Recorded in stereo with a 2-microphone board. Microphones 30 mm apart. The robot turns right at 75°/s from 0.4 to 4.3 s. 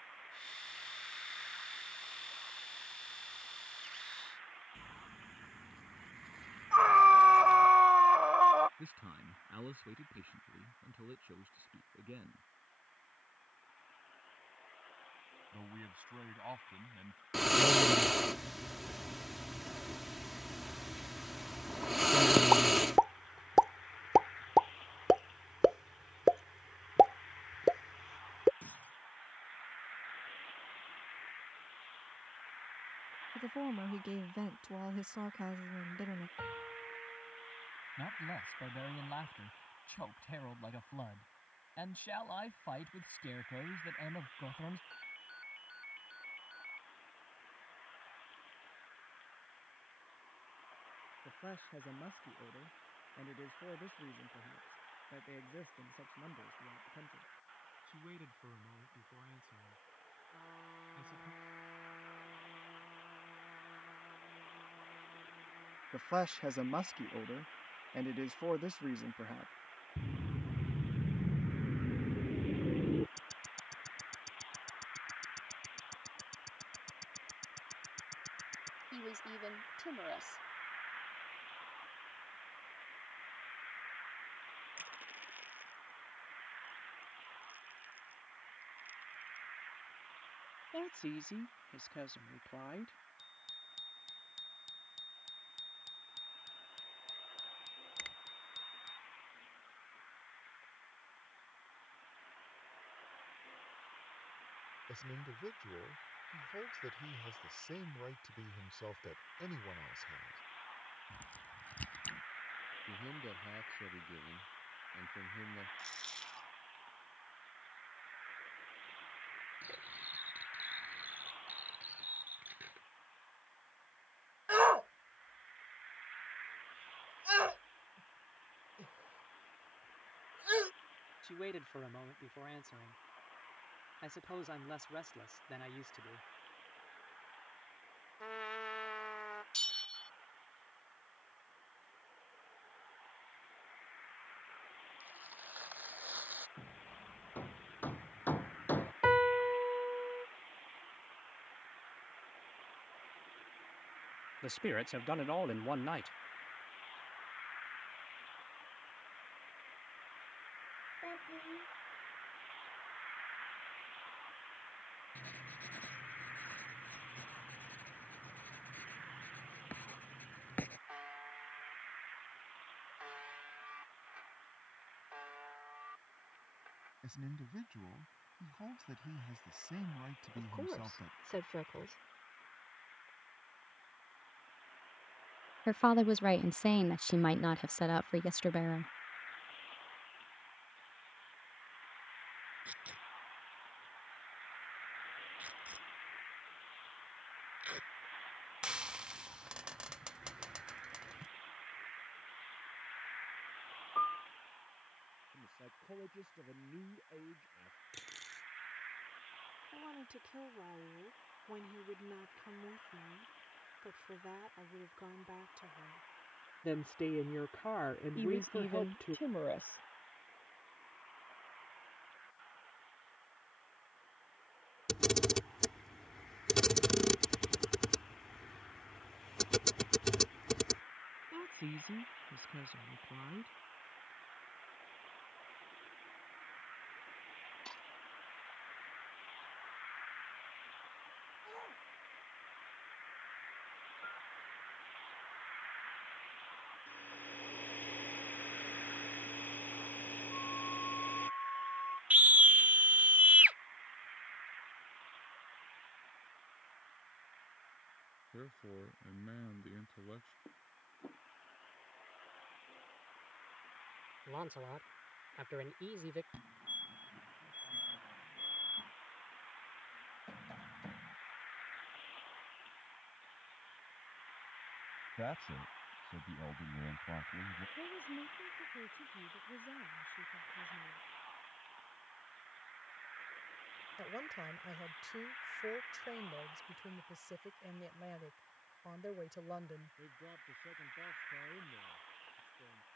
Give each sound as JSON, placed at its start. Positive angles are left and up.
{"t": 4.8, "sound": "crumpling", "side_deg": -15}
{"t": 6.7, "sound": "a scream", "side_deg": -40}
{"t": 8.8, "sound": "a man speaking", "side_deg": -65}
{"t": 15.5, "sound": "a man speaking", "side_deg": -55}
{"t": 17.3, "sound": "snoring", "side_deg": -5}
{"t": 22.5, "sound": "a pop", "side_deg": -20}
{"t": 28.6, "sound": "a clunk", "side_deg": 65}
{"t": 33.4, "sound": "a woman speaking", "side_deg": -30}
{"t": 36.4, "sound": "a piano", "side_deg": -65}
{"t": 38.0, "sound": "a man speaking", "side_deg": 60}
{"t": 44.9, "sound": "a ringtone", "side_deg": -35}
{"t": 51.2, "sound": "a man speaking", "side_deg": 75}
{"t": 57.9, "sound": "a man speaking", "side_deg": -45}
{"t": 60.3, "sound": "a trumpet", "side_deg": -10}
{"t": 65.9, "sound": "a man speaking", "side_deg": -30}
{"t": 70.0, "sound": "a whoosh", "side_deg": 90}
{"t": 73.2, "sound": "ticking", "side_deg": 20}
{"t": 78.9, "sound": "a woman speaking", "side_deg": -20}
{"t": 84.8, "sound": "crushing", "side_deg": -90}
{"t": 90.7, "sound": "a woman speaking", "side_deg": 45}
{"t": 93.2, "sound": "a bicycle bell", "side_deg": -10}
{"t": 98.0, "sound": "a finger snap", "side_deg": 50}
{"t": 104.9, "sound": "a man speaking", "side_deg": 25}
{"t": 111.1, "sound": "a crack", "side_deg": 60}
{"t": 112.9, "sound": "a man speaking", "side_deg": -60}
{"t": 115.8, "sound": "a dropped coin", "side_deg": 20}
{"t": 119.6, "sound": "cutlery clinking", "side_deg": -80}
{"t": 124.5, "sound": "a shout", "side_deg": -65}
{"t": 131.2, "sound": "a man speaking", "side_deg": 20}
{"t": 138.2, "sound": "a trumpet", "side_deg": 25}
{"t": 139.5, "sound": "a bell", "side_deg": 25}
{"t": 145.0, "sound": "tearing paper", "side_deg": -80}
{"t": 146.6, "sound": "hammering", "side_deg": 85}
{"t": 149.0, "sound": "a piano", "side_deg": -40}
{"t": 154.4, "sound": "a man speaking", "side_deg": 15}
{"t": 161.0, "sound": "a child speaking", "side_deg": 60}
{"t": 165.2, "sound": "writing", "side_deg": 80}
{"t": 170.9, "sound": "a buzzer", "side_deg": -45}
{"t": 177.0, "sound": "a man speaking", "side_deg": -30}
{"t": 180.4, "sound": "a woman speaking", "side_deg": 30}
{"t": 185.7, "sound": "a woman speaking", "side_deg": 30}
{"t": 192.7, "sound": "tearing paper", "side_deg": -55}
{"t": 198.6, "sound": "frying", "side_deg": -30}
{"t": 203.9, "sound": "a piano", "side_deg": 45}
{"t": 205.3, "sound": "a man speaking", "side_deg": -25}
{"t": 207.9, "sound": "cutlery clinking", "side_deg": 5}
{"t": 209.7, "sound": "a woman speaking", "side_deg": -45}
{"t": 216.6, "sound": "a woman speaking", "side_deg": 55}
{"t": 218.2, "sound": "a woman speaking", "side_deg": 75}
{"t": 224.9, "sound": "a camera shutter", "side_deg": 20}
{"t": 231.3, "sound": "a woman speaking", "side_deg": -70}
{"t": 237.7, "sound": "breaking glass", "side_deg": 25}
{"t": 241.4, "sound": "a shout", "side_deg": 10}
{"t": 244.0, "sound": "a piano", "side_deg": 80}
{"t": 246.9, "sound": "a hair dryer", "side_deg": 85}
{"t": 250.3, "sound": "a flute", "side_deg": 60}
{"t": 252.1, "sound": "a scream", "side_deg": -55}
{"t": 258.3, "sound": "a man speaking", "side_deg": 20}
{"t": 260.4, "sound": "dishes clattering", "side_deg": 75}
{"t": 264.3, "sound": "a man speaking", "side_deg": -65}
{"t": 266.3, "sound": "a fire alarm", "side_deg": -55}
{"t": 270.3, "sound": "tapping", "side_deg": 5}
{"t": 275.2, "sound": "a man speaking", "side_deg": 40}
{"t": 277.8, "sound": "a woman speaking", "side_deg": 90}
{"t": 284.0, "sound": "a woman speaking", "side_deg": -5}
{"t": 290.0, "sound": "a man speaking", "side_deg": -75}